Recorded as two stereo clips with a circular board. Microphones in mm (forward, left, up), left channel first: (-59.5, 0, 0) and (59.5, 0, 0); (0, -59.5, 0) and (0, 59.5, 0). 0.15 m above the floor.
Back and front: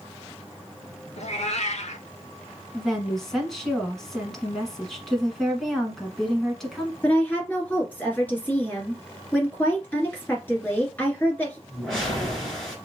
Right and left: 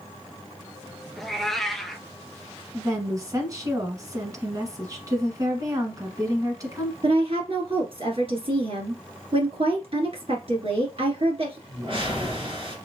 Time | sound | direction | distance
1.2 | a cat meowing | straight behind | 0.5 m
2.7 | a woman speaking | 95° left | 1.2 m
7.0 | a woman speaking | 105° left | 2 m
11.7 | a whoosh | 90° left | 1.9 m